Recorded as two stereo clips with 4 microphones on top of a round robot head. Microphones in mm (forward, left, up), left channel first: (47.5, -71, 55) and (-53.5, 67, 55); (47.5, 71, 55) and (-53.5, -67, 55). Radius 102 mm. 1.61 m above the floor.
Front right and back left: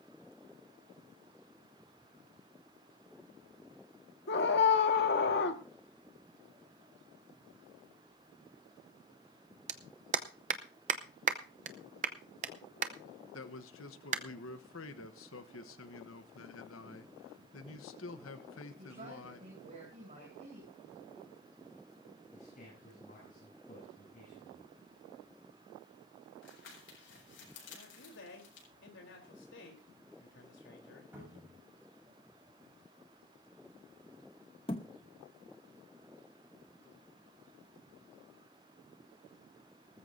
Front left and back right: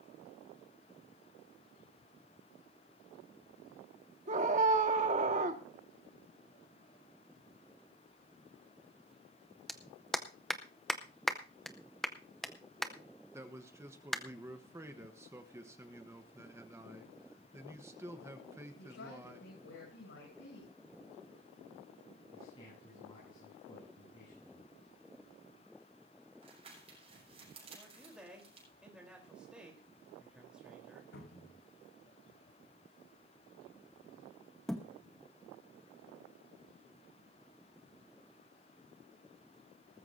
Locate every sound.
4.3 s a scream: 75° right, 1.9 m
9.7 s a clap: 140° left, 0.7 m
13.3 s a man speaking: 50° right, 1.1 m
18.8 s a woman speaking: 70° left, 9 m
22.3 s a man speaking: 5° right, 9.5 m
26.4 s crumpling: 70° right, 7 m
27.7 s a man speaking: 40° right, 4 m
31.1 s a cupboard door: 50° left, 8 m
34.7 s a thud: 35° right, 0.9 m